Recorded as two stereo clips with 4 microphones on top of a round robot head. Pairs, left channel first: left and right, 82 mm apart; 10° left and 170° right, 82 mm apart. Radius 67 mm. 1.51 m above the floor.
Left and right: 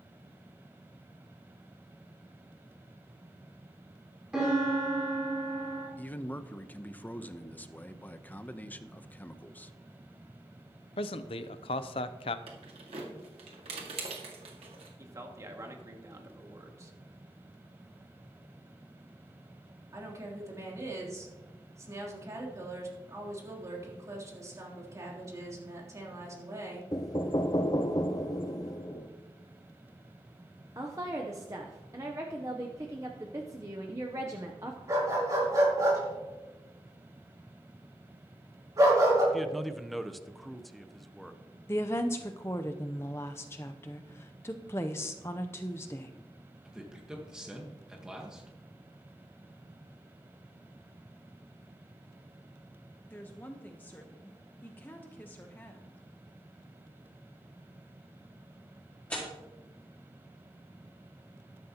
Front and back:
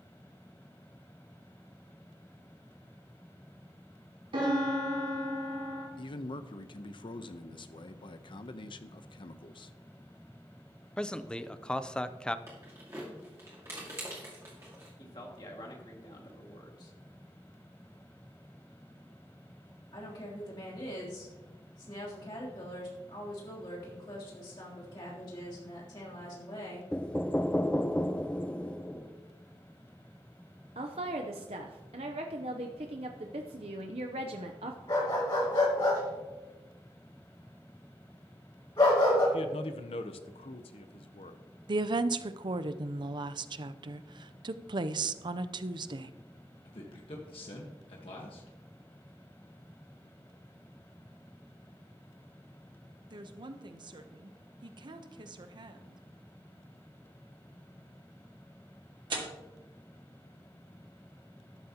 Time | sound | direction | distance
4.3 | a piano | 170° right | 5 m
6.0 | a man speaking | 20° left | 0.9 m
11.0 | a man speaking | 90° left | 0.6 m
12.5 | keys jangling | 100° right | 1.8 m
15.0 | a man speaking | 35° right | 2 m
19.9 | a woman speaking | 40° right | 3.5 m
26.9 | knocking | 80° left | 0.6 m
30.8 | a woman speaking | 155° right | 0.7 m
34.9 | a dog barking | 45° right | 5.5 m
39.3 | a man speaking | 5° left | 0.8 m
41.7 | a woman speaking | 160° left | 0.6 m
46.6 | a man speaking | 10° right | 1.4 m
53.1 | a woman speaking | 165° left | 0.9 m
59.1 | tearing paper | 170° left | 1.8 m